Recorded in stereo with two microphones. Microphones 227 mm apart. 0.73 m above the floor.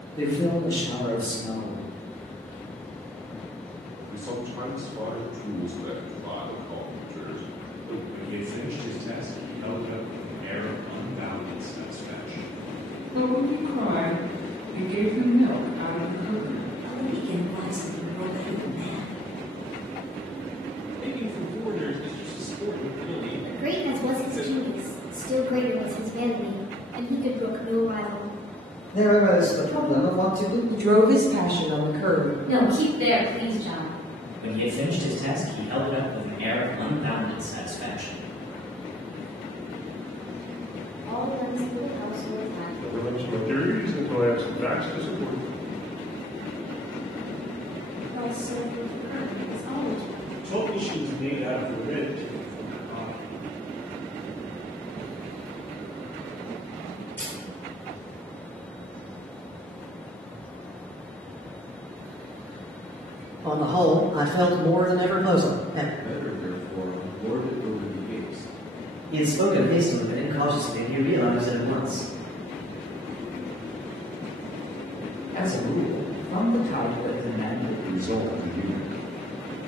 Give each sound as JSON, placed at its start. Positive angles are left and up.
{"t": 0.2, "sound": "a man speaking", "side_deg": 15, "distance_m": 1.3}
{"t": 4.0, "sound": "a man speaking", "side_deg": -10, "distance_m": 1.1}
{"t": 8.1, "sound": "a man speaking", "side_deg": -75, "distance_m": 1.7}
{"t": 13.1, "sound": "a woman speaking", "side_deg": -50, "distance_m": 1.5}
{"t": 16.8, "sound": "a woman speaking", "side_deg": -25, "distance_m": 1.1}
{"t": 21.0, "sound": "a man speaking", "side_deg": -5, "distance_m": 0.7}
{"t": 23.4, "sound": "a woman speaking", "side_deg": -35, "distance_m": 0.7}
{"t": 28.9, "sound": "a man speaking", "side_deg": 35, "distance_m": 0.9}
{"t": 30.7, "sound": "a woman speaking", "side_deg": -45, "distance_m": 0.7}
{"t": 32.5, "sound": "a woman speaking", "side_deg": -65, "distance_m": 1.2}
{"t": 34.4, "sound": "a man speaking", "side_deg": -60, "distance_m": 1.8}
{"t": 41.1, "sound": "a woman speaking", "side_deg": 5, "distance_m": 1.3}
{"t": 42.8, "sound": "a man speaking", "side_deg": 5, "distance_m": 0.7}
{"t": 48.1, "sound": "a woman speaking", "side_deg": -45, "distance_m": 1.4}
{"t": 50.4, "sound": "a man speaking", "side_deg": 0, "distance_m": 1.6}
{"t": 57.2, "sound": "a camera shutter", "side_deg": 10, "distance_m": 1.5}
{"t": 63.4, "sound": "a man speaking", "side_deg": -20, "distance_m": 0.6}
{"t": 66.0, "sound": "a man speaking", "side_deg": -10, "distance_m": 0.8}
{"t": 69.1, "sound": "a man speaking", "side_deg": -50, "distance_m": 1.5}
{"t": 75.3, "sound": "a man speaking", "side_deg": 40, "distance_m": 0.8}
{"t": 77.8, "sound": "a man speaking", "side_deg": -40, "distance_m": 0.6}